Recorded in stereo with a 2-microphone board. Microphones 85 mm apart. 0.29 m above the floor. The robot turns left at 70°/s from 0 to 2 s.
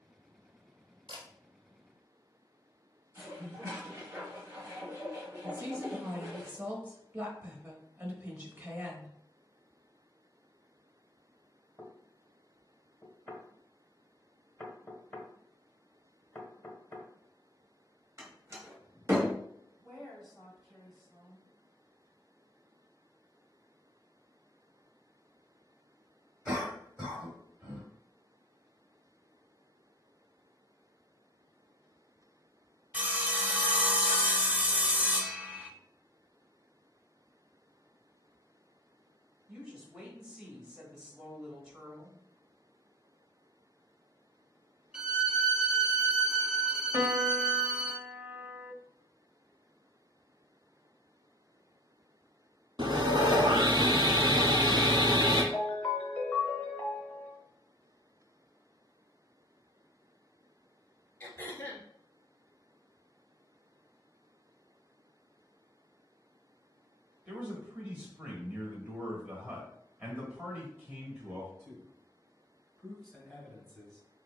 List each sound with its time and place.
1.1 s a camera shutter: 85° right, 1.5 m; by 1.3 s 80° right, 1.5 m
3.1 s dishes clattering: 30° right (ahead or behind), 2.5 m
5.5 s a woman speaking: 20° right (ahead or behind), 0.9 m
11.8 s knocking: 20° left (ahead or behind), 0.8 m
18.2 s a door slam: 35° right (ahead or behind), 0.9 m
19.8 s a woman speaking: centre (ahead or behind), 2 m
26.5 s a cough: 10° right (ahead or behind), 1.6 m
32.9 s sawing: 20° right (ahead or behind), 0.5 m
39.5 s a woman speaking: 10° right (ahead or behind), 1.1 m
44.9 s a violin: 10° right (ahead or behind), 0.7 m
46.9 s a piano: 20° right (ahead or behind), 0.6 m
52.8 s sawing: 60° right (ahead or behind), 0.8 m
55.5 s a ringtone: 20° left (ahead or behind), 0.8 m
61.2 s throat clearing: 20° left (ahead or behind), 0.8 m
67.3 s a man speaking: 15° right (ahead or behind), 1.1 m
71.6 s a man speaking: 10° left (ahead or behind), 1.4 m